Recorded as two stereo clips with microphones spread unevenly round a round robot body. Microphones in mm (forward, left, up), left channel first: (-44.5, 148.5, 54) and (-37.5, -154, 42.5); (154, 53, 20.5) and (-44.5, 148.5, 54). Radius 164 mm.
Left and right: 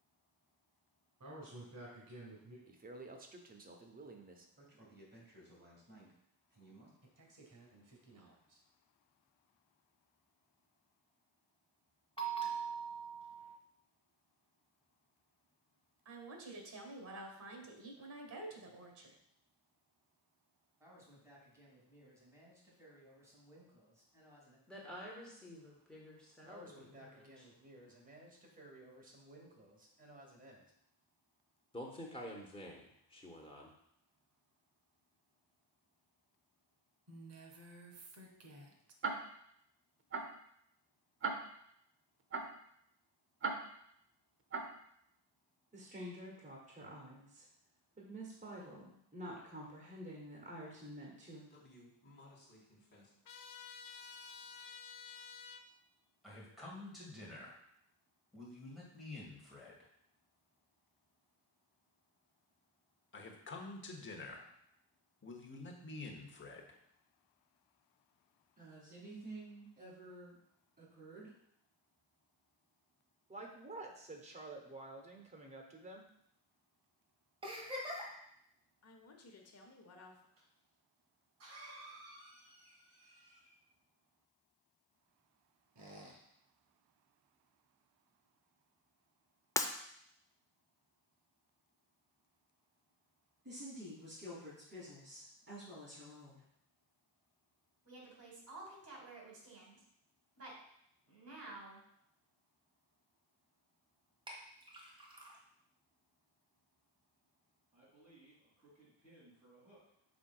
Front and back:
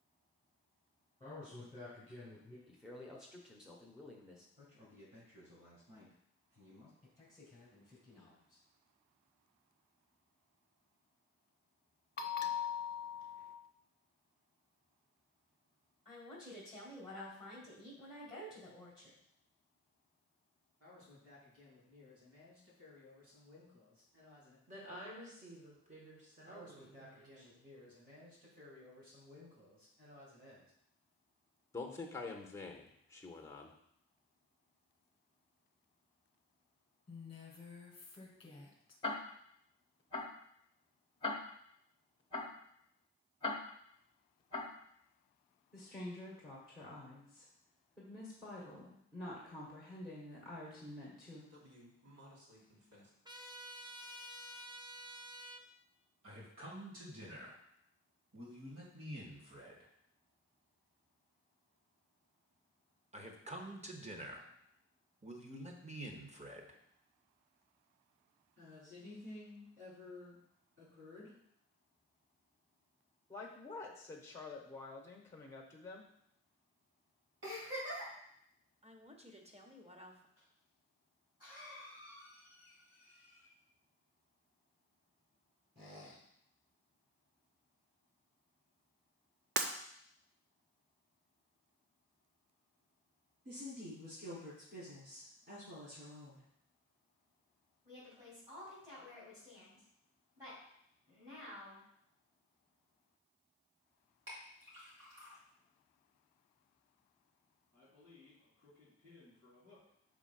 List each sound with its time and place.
1.2 s a man speaking: 95° right, 1.9 m
2.7 s a man speaking: 105° right, 0.9 m
4.6 s a man speaking: 140° right, 2.5 m
7.0 s a man speaking: 110° right, 2 m
12.2 s a bell: 15° left, 0.8 m
16.1 s a woman speaking: 110° right, 2 m
20.8 s a man speaking: 170° right, 3 m
24.7 s a woman speaking: straight behind, 1.5 m
26.5 s a man speaking: 145° right, 2.0 m
31.7 s a man speaking: 25° left, 0.9 m
37.1 s a woman speaking: 80° right, 1.3 m
39.0 s ticking: 75° right, 0.9 m
45.7 s a woman speaking: 100° right, 1.4 m
51.5 s a man speaking: 145° left, 2.5 m
53.2 s a trumpet: 80° left, 0.7 m
56.2 s a man speaking: 175° right, 2.5 m
63.1 s a man speaking: 105° left, 1.1 m
68.6 s a woman speaking: 150° right, 4 m
73.3 s a woman speaking: 65° right, 1.0 m
77.4 s a giggle: 160° right, 1.9 m
78.8 s a woman speaking: 90° left, 1.2 m
80.4 s a cough: 130° right, 3 m
85.8 s a squeak: 120° right, 2.5 m
89.6 s breaking glass: 170° left, 0.5 m
93.5 s a woman speaking: 140° right, 2.5 m
97.8 s a woman speaking: 125° right, 3 m
104.3 s a clink: 160° right, 1.6 m
107.7 s a man speaking: 160° right, 3.5 m